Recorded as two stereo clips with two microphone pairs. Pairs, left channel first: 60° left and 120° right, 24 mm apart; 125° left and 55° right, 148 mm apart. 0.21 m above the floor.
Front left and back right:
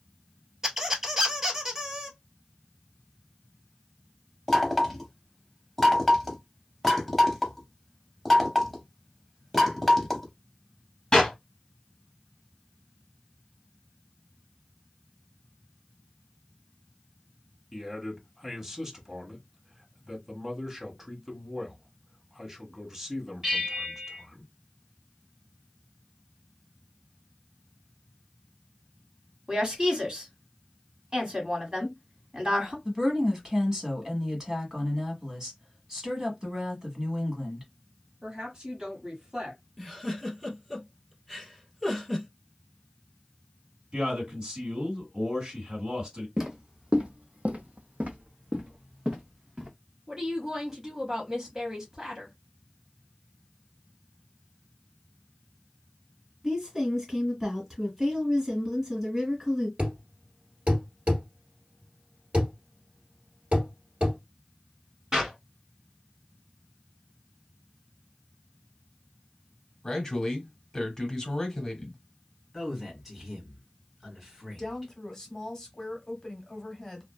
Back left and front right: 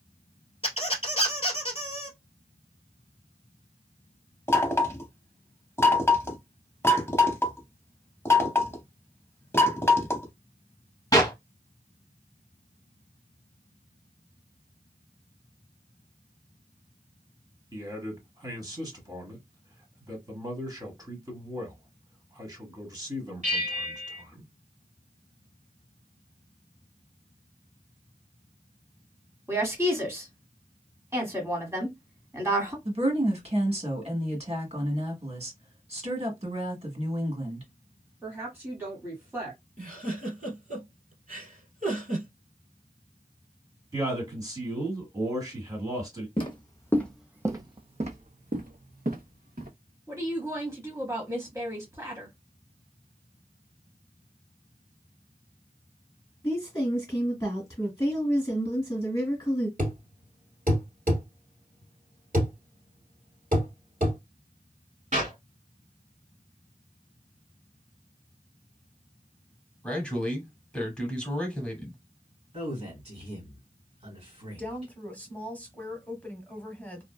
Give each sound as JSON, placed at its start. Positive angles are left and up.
{"t": 0.6, "sound": "a squeak", "azimuth_deg": 175, "distance_m": 0.9}
{"t": 4.5, "sound": "knocking", "azimuth_deg": 155, "distance_m": 0.7}
{"t": 11.1, "sound": "a clap", "azimuth_deg": 100, "distance_m": 1.3}
{"t": 17.7, "sound": "a man speaking", "azimuth_deg": -75, "distance_m": 1.0}
{"t": 23.4, "sound": "a bell", "azimuth_deg": -55, "distance_m": 1.9}
{"t": 29.5, "sound": "a woman speaking", "azimuth_deg": -115, "distance_m": 1.4}
{"t": 32.9, "sound": "a woman speaking", "azimuth_deg": -65, "distance_m": 1.4}
{"t": 38.2, "sound": "a woman speaking", "azimuth_deg": -115, "distance_m": 1.4}
{"t": 39.8, "sound": "a giggle", "azimuth_deg": -35, "distance_m": 1.5}
{"t": 43.9, "sound": "a man speaking", "azimuth_deg": -105, "distance_m": 2.0}
{"t": 46.4, "sound": "footsteps", "azimuth_deg": 175, "distance_m": 0.7}
{"t": 50.1, "sound": "a woman speaking", "azimuth_deg": -90, "distance_m": 1.0}
{"t": 56.4, "sound": "a woman speaking", "azimuth_deg": 165, "distance_m": 1.3}
{"t": 59.8, "sound": "a thud", "azimuth_deg": -80, "distance_m": 1.8}
{"t": 65.1, "sound": "a clap", "azimuth_deg": -60, "distance_m": 1.8}
{"t": 69.8, "sound": "a man speaking", "azimuth_deg": 55, "distance_m": 1.0}
{"t": 72.5, "sound": "a man speaking", "azimuth_deg": -35, "distance_m": 1.9}
{"t": 74.6, "sound": "a woman speaking", "azimuth_deg": 60, "distance_m": 1.0}